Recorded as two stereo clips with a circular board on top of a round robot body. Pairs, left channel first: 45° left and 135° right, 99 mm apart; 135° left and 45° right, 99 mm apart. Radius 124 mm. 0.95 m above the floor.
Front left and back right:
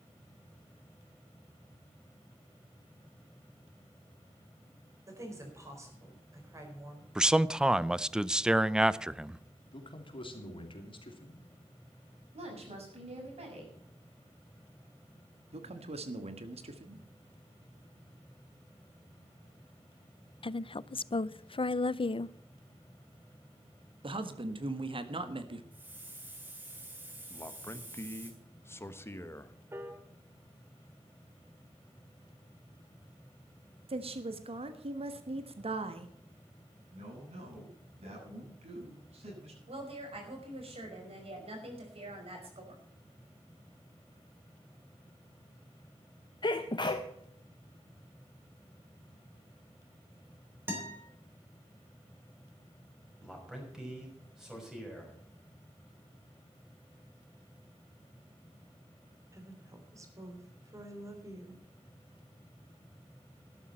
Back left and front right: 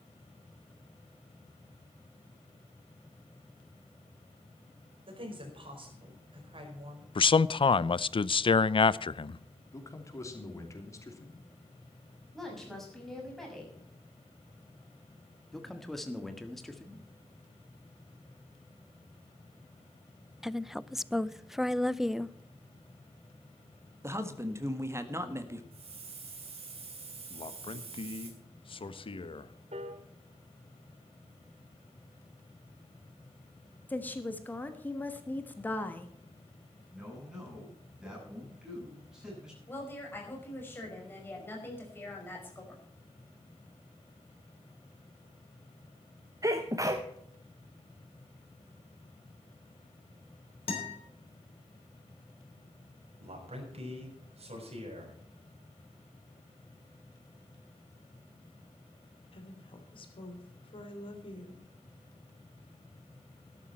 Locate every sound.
5.1 s a woman speaking: 75° right, 5 m
7.2 s a man speaking: 145° left, 0.6 m
9.7 s a man speaking: 75° left, 3 m
12.3 s a woman speaking: 140° right, 6.5 m
15.5 s a man speaking: 135° right, 1.7 m
20.4 s a woman speaking: 40° left, 0.6 m
24.0 s a man speaking: 105° right, 1.8 m
25.7 s a hiss: 60° right, 3.5 m
27.3 s a man speaking: 110° left, 1.2 m
29.7 s a piano: 65° right, 0.9 m
33.9 s a woman speaking: 150° right, 1.3 m
36.9 s a man speaking: 130° right, 9 m
39.7 s a woman speaking: 155° right, 5.5 m
46.4 s a sneeze: 10° left, 1.1 m
50.7 s a guitar: 155° left, 4.5 m
53.2 s a man speaking: 50° right, 6 m
59.3 s a woman speaking: 165° left, 3 m